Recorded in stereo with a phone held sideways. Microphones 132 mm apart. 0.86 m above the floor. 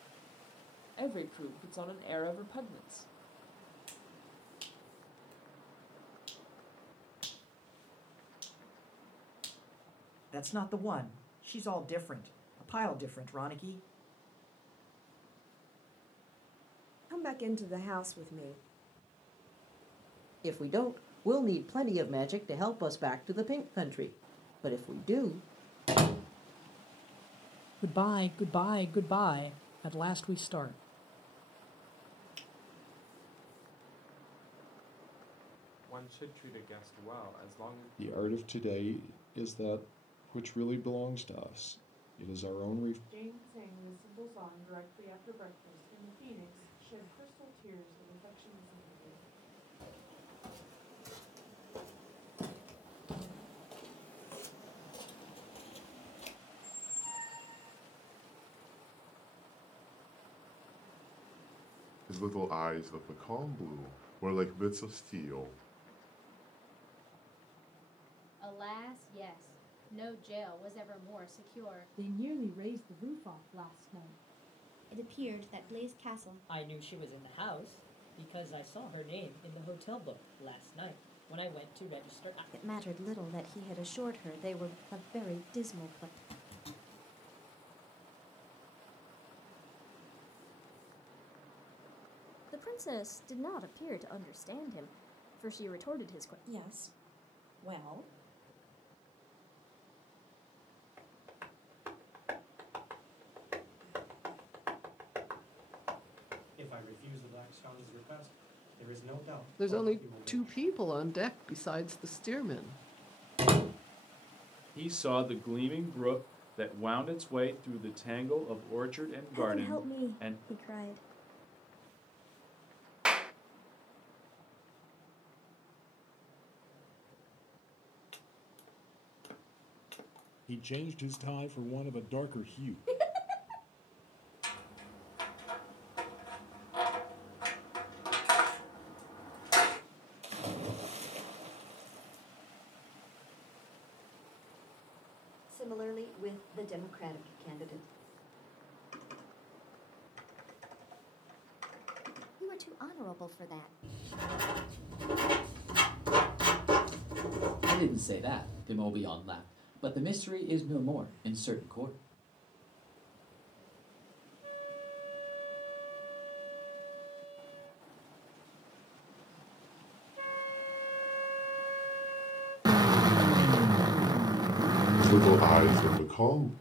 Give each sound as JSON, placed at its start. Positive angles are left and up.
{"t": 1.0, "sound": "a woman speaking", "side_deg": 35, "distance_m": 0.9}
{"t": 3.9, "sound": "a finger snap", "side_deg": -45, "distance_m": 3.5}
{"t": 10.3, "sound": "a man speaking", "side_deg": 15, "distance_m": 1.3}
{"t": 17.1, "sound": "a woman speaking", "side_deg": -20, "distance_m": 0.9}
{"t": 20.4, "sound": "a woman speaking", "side_deg": -25, "distance_m": 0.8}
{"t": 25.9, "sound": "a door slam", "side_deg": -45, "distance_m": 2.0}
{"t": 27.8, "sound": "a man speaking", "side_deg": 35, "distance_m": 0.5}
{"t": 32.4, "sound": "a finger snap", "side_deg": -60, "distance_m": 1.7}
{"t": 35.9, "sound": "a man speaking", "side_deg": 30, "distance_m": 1.4}
{"t": 38.0, "sound": "a man speaking", "side_deg": 60, "distance_m": 0.9}
{"t": 43.1, "sound": "a woman speaking", "side_deg": -35, "distance_m": 3.0}
{"t": 49.8, "sound": "footsteps", "side_deg": -30, "distance_m": 3.0}
{"t": 56.5, "sound": "a squeak", "side_deg": -40, "distance_m": 2.0}
{"t": 62.1, "sound": "a man speaking", "side_deg": -5, "distance_m": 1.1}
{"t": 68.4, "sound": "a woman speaking", "side_deg": 5, "distance_m": 1.7}
{"t": 72.0, "sound": "a woman speaking", "side_deg": -30, "distance_m": 0.9}
{"t": 74.9, "sound": "a woman speaking", "side_deg": -55, "distance_m": 1.2}
{"t": 76.5, "sound": "a woman speaking", "side_deg": 45, "distance_m": 1.5}
{"t": 82.5, "sound": "a woman speaking", "side_deg": 0, "distance_m": 1.0}
{"t": 86.2, "sound": "a zipper", "side_deg": 45, "distance_m": 1.2}
{"t": 92.5, "sound": "a woman speaking", "side_deg": 25, "distance_m": 0.5}
{"t": 96.5, "sound": "a woman speaking", "side_deg": -40, "distance_m": 1.3}
{"t": 101.0, "sound": "tapping", "side_deg": -15, "distance_m": 2.5}
{"t": 106.6, "sound": "a man speaking", "side_deg": -55, "distance_m": 3.5}
{"t": 109.6, "sound": "a woman speaking", "side_deg": 5, "distance_m": 0.7}
{"t": 113.4, "sound": "a door slam", "side_deg": -45, "distance_m": 2.0}
{"t": 114.8, "sound": "a man speaking", "side_deg": -5, "distance_m": 1.1}
{"t": 119.3, "sound": "a woman speaking", "side_deg": 20, "distance_m": 1.0}
{"t": 123.0, "sound": "a clap", "side_deg": -5, "distance_m": 0.6}
{"t": 128.1, "sound": "chopping", "side_deg": 55, "distance_m": 1.2}
{"t": 130.5, "sound": "a man speaking", "side_deg": 60, "distance_m": 0.7}
{"t": 132.9, "sound": "a giggle", "side_deg": 0, "distance_m": 1.9}
{"t": 134.4, "sound": "scissors", "side_deg": 30, "distance_m": 2.0}
{"t": 140.2, "sound": "a splash", "side_deg": -55, "distance_m": 1.1}
{"t": 145.5, "sound": "a woman speaking", "side_deg": 10, "distance_m": 2.5}
{"t": 148.9, "sound": "typing on a keyboard", "side_deg": -65, "distance_m": 3.5}
{"t": 152.4, "sound": "a woman speaking", "side_deg": 30, "distance_m": 0.7}
{"t": 153.8, "sound": "writing", "side_deg": -35, "distance_m": 3.0}
{"t": 157.7, "sound": "a man speaking", "side_deg": -35, "distance_m": 1.8}
{"t": 164.4, "sound": "a flute", "side_deg": -45, "distance_m": 1.0}
{"t": 170.2, "sound": "a flute", "side_deg": -55, "distance_m": 3.5}
{"t": 172.7, "sound": "a drill", "side_deg": -30, "distance_m": 0.6}
{"t": 175.0, "sound": "a man speaking", "side_deg": 65, "distance_m": 1.7}